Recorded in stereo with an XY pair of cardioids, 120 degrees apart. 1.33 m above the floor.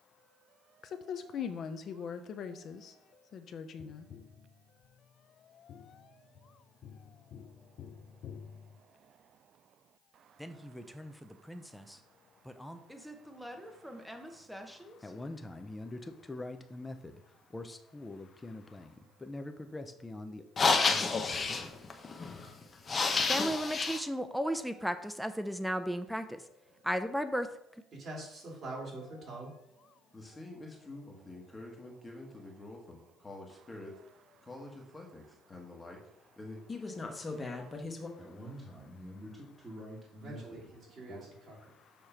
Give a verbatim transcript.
"Except those green ones he wore at the races," said Georgina. Then he returned for the princess, but on... Is it the letter from Emma Sessions? At one time, he undertook to write a method or school of piano playing, but never progressed beyond the... Family limitation will always be practiced as it is now being practiced, either by birth... He tests the flowers with her tongue. The same is true of the encouragement given to the growth of college spirit, college athletics, and the like. In he was not so bad, but his work... At one time, he undertook to write... Eventually, his curiosity conquered.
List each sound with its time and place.
0.8 s a woman speaking: 50° left, 0.7 m
3.8 s tapping: 55° left, 0.6 m
10.4 s a man speaking: 5° left, 0.7 m
12.9 s a woman speaking: straight ahead, 1.0 m
15.0 s a man speaking: 15° left, 0.7 m
20.6 s breathing: 35° left, 0.8 m
23.3 s a woman speaking: straight ahead, 0.5 m
27.9 s a man speaking: 40° right, 3 m
30.1 s a man speaking: 20° left, 1.4 m
36.7 s a woman speaking: 25° left, 1.3 m
38.2 s a man speaking: 10° right, 1.8 m
40.2 s a man speaking: 40° right, 3 m